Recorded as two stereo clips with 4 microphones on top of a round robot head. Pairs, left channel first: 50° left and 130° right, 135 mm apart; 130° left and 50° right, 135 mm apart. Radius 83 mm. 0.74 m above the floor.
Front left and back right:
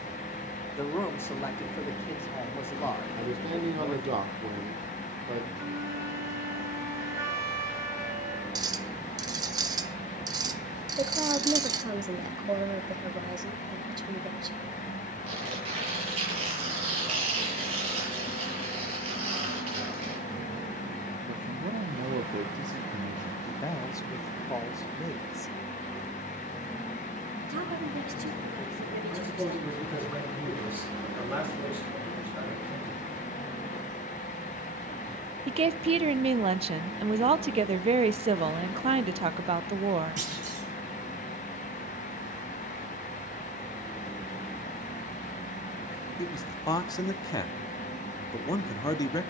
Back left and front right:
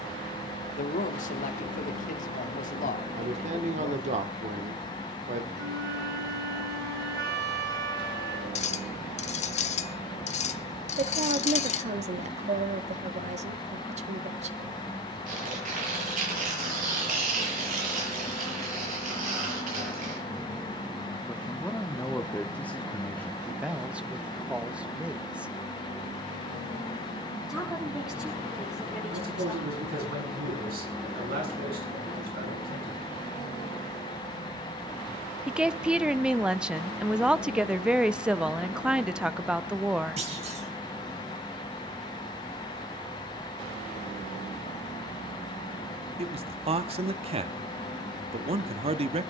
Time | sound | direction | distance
0.7 | a man speaking | 125° left | 2 m
3.1 | a man speaking | 80° right | 2 m
5.5 | a flute | 55° right | 5 m
8.6 | a clink | 170° left | 1.1 m
11.0 | a woman speaking | 75° right | 1.5 m
15.3 | tearing paper | 80° right | 8.5 m
21.3 | a man speaking | 155° right | 1.2 m
23.4 | a man speaking | 20° left | 0.9 m
27.4 | a woman speaking | 140° right | 8 m
29.1 | a man speaking | 50° right | 9 m
35.5 | a woman speaking | 130° right | 0.8 m
40.2 | a clunk | 95° right | 4.5 m
46.2 | a man speaking | 10° right | 1.1 m